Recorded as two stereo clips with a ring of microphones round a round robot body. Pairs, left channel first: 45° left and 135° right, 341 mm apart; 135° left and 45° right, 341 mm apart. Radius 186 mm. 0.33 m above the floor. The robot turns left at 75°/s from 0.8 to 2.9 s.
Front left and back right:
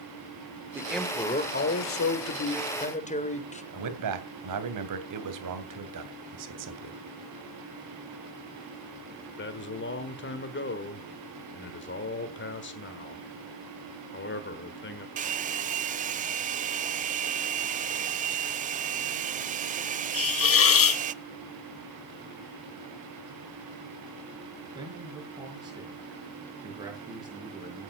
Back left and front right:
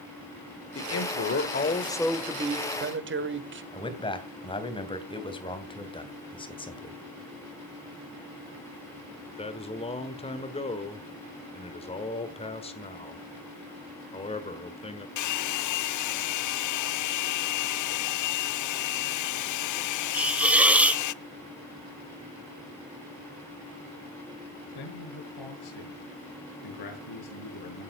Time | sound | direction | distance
0.8 | a man speaking | 145° left | 1.8 m
3.7 | a man speaking | 150° right | 3 m
9.3 | a man speaking | 75° left | 1.6 m
15.2 | a hair dryer | 160° left | 0.7 m
20.1 | a hiss | 40° left | 1.1 m
24.7 | a man speaking | 145° left | 5 m